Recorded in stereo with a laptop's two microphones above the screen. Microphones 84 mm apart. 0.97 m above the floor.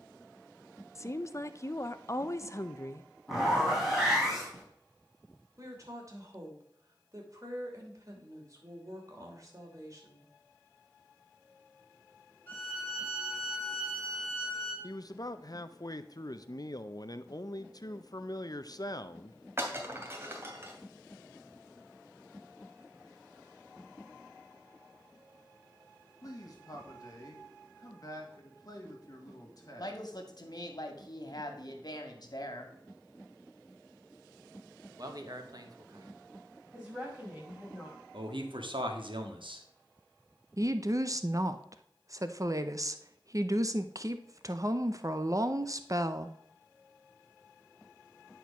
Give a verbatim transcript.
Seems like you are always hungry. We are taught to hope that prayer and penitence will work on our salvation. He was about halfway through his meal when an only too familiar sound Please, Papa Dave, come back and play with your little Ted. Michaels looks to me like he had the advantage there. Well, the airplanes will come. His reckoning had not. Oh, he foresaw his illness. He does not, said Philetus. He doesn't keep to home for a long spell.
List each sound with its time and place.
0.9 s a woman speaking: 35° left (ahead or behind), 0.6 m
3.3 s a zipper: 5° right (ahead or behind), 5 m
5.6 s a woman speaking: 45° right (ahead or behind), 3 m
12.5 s a violin: 15° left (ahead or behind), 3.5 m
14.8 s a man speaking: 50° left (ahead or behind), 0.5 m
19.6 s breaking glass: 30° right (ahead or behind), 2 m
26.2 s a man speaking: 50° left (ahead or behind), 1.9 m
29.8 s a woman speaking: 55° left (ahead or behind), 1.9 m
35.0 s a man speaking: 50° right (ahead or behind), 1.1 m
36.7 s a woman speaking: 15° right (ahead or behind), 5 m
38.1 s a man speaking: 85° right, 1.5 m
40.6 s a woman speaking: 45° right (ahead or behind), 0.7 m